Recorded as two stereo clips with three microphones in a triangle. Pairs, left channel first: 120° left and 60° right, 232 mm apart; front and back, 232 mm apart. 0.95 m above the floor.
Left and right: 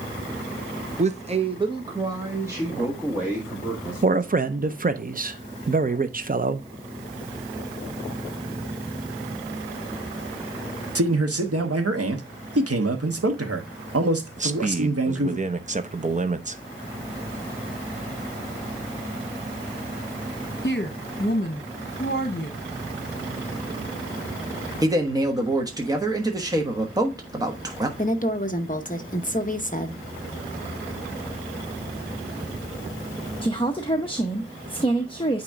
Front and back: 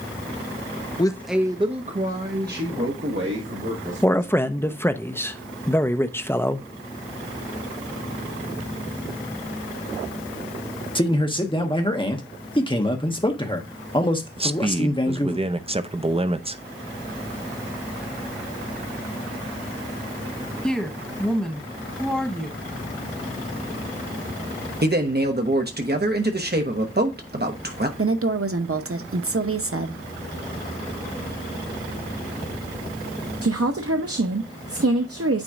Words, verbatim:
With a little cry, she broke away from her husband. Or a friend of Freddie's, a very rich fellow. Seeing her sit down by her aunt, he came up and spoke to her, almost speed was within acceptable limits. Here, woman, who are you? He then nailed the boards together into the shape of a boat about twelve. Then a door was unbolted, and Sylvie said. She halted her machine, scanning curiously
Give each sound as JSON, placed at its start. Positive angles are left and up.
{"t": 1.0, "sound": "a man speaking", "azimuth_deg": -50, "distance_m": 0.6}
{"t": 4.0, "sound": "a man speaking", "azimuth_deg": -75, "distance_m": 0.6}
{"t": 10.9, "sound": "a man speaking", "azimuth_deg": -70, "distance_m": 1.2}
{"t": 14.4, "sound": "a man speaking", "azimuth_deg": -115, "distance_m": 0.6}
{"t": 20.6, "sound": "a woman speaking", "azimuth_deg": 85, "distance_m": 0.8}
{"t": 24.8, "sound": "a man speaking", "azimuth_deg": -135, "distance_m": 1.1}
{"t": 28.0, "sound": "a woman speaking", "azimuth_deg": 170, "distance_m": 0.7}
{"t": 33.4, "sound": "a woman speaking", "azimuth_deg": -175, "distance_m": 0.7}